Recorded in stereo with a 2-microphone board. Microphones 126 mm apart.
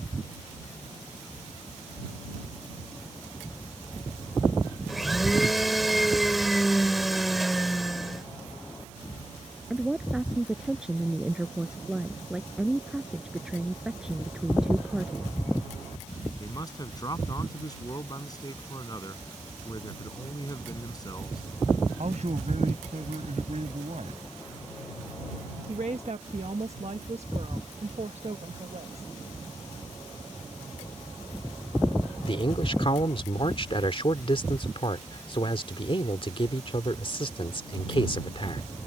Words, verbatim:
And what fastens attention in the intercourse of life, like any passage betraying affection between two parties? They must have dropped onto this world by mistake for another, where there could only have been themselves. Also very clever and brave wife. He raised up the almost lifeless girl and forced open her lips. The English columns marched at a short distance apart so as to be able to give each other assistance in case of attack.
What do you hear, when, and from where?
4.9 s a blender: centre (ahead or behind)
9.7 s a woman speaking: 5° right (ahead or behind)
16.4 s a man speaking: 30° left (ahead or behind)
22.0 s a man speaking: 60° right (ahead or behind)
25.7 s a woman speaking: 60° right (ahead or behind)
32.2 s a man speaking: 45° left (ahead or behind)